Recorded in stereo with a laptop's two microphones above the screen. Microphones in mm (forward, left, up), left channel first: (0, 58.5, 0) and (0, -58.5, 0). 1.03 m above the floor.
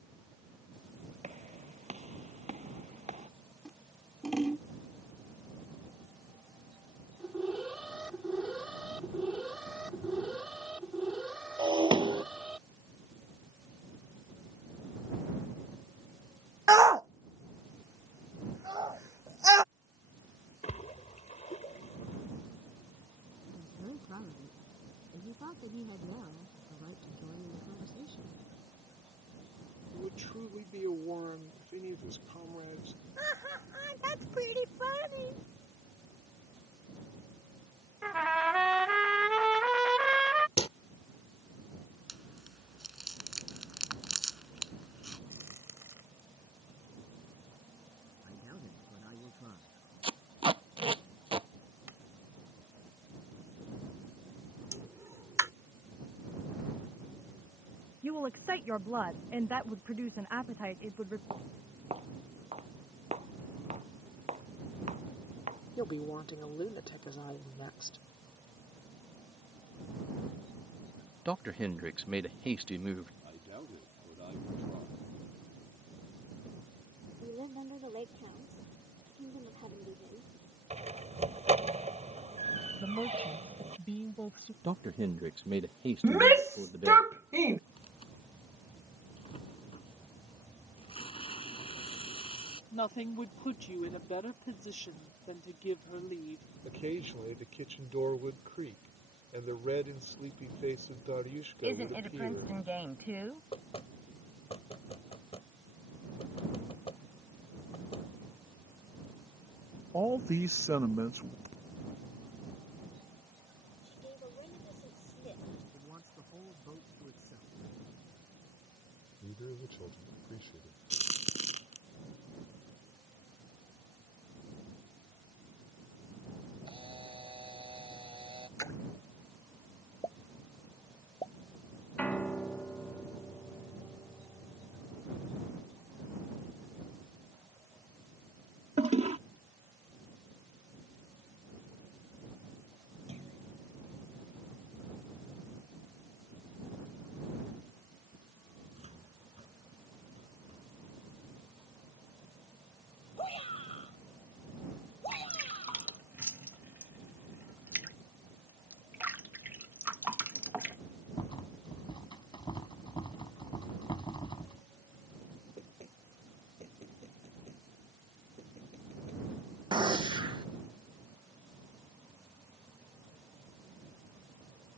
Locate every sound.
1.2 s footsteps: 75° right (ahead or behind)
3.6 s scissors: 5° left (ahead or behind)
7.2 s an alarm: 5° right (ahead or behind)
11.6 s breaking glass: 40° right (ahead or behind)
16.7 s a shout: 25° right (ahead or behind)
18.6 s a shout: 40° right (ahead or behind)
20.6 s a splash: 80° left
23.6 s a woman speaking: 40° right (ahead or behind)
29.9 s a man speaking: 75° right (ahead or behind)
33.2 s laughter: 25° right (ahead or behind)
38.0 s a trumpet: 5° right (ahead or behind)
40.6 s a whoosh: 55° left (ahead or behind)
42.1 s chewing: 5° right (ahead or behind)
45.3 s a crack: 25° right (ahead or behind)
48.2 s a man speaking: 25° right (ahead or behind)
50.0 s tape being pulled: 45° right (ahead or behind)
51.9 s a ringtone: 20° right (ahead or behind)
54.7 s a pop: 25° right (ahead or behind)
58.0 s a woman speaking: 15° right (ahead or behind)
61.3 s footsteps: 55° right (ahead or behind); by 65.6 s 80° right
65.8 s a woman speaking: 45° left (ahead or behind)
71.2 s a man speaking: 10° right (ahead or behind)
73.2 s a man speaking: 60° right (ahead or behind)
77.2 s a woman speaking: 65° right (ahead or behind)
80.7 s a door slam: 75° right (ahead or behind)
82.8 s a woman speaking: 10° left (ahead or behind)
84.6 s a man speaking: 55° right (ahead or behind)
86.0 s a shout: 20° right (ahead or behind)
87.8 s tearing paper: 55° left (ahead or behind)
92.7 s a woman speaking: 80° left
96.7 s a man speaking: 80° right
101.6 s a woman speaking: 10° right (ahead or behind)
103.5 s knocking: 55° left (ahead or behind)
109.9 s a man speaking: 25° right (ahead or behind)
111.5 s snoring: 65° right (ahead or behind)
113.8 s a woman speaking: 65° left (ahead or behind)
115.7 s a man speaking: 25° right (ahead or behind)
119.2 s a man speaking: 45° left (ahead or behind)
120.9 s a crack: 70° right (ahead or behind)
126.6 s a camera shutter: 50° right (ahead or behind)
128.6 s a splash: 25° left (ahead or behind)
130.0 s a pop: 50° left (ahead or behind)
132.0 s a piano: 15° left (ahead or behind)
138.8 s a toilet flushing: 75° right (ahead or behind)
143.1 s a clunk: 65° right (ahead or behind)
148.6 s a cupboard door: 60° right (ahead or behind)
153.2 s a shout: 60° left (ahead or behind)
155.1 s dripping: 15° right (ahead or behind)
161.2 s a rattle: 40° left (ahead or behind)
165.6 s knocking: 75° right (ahead or behind)
169.7 s a gunshot: 40° right (ahead or behind)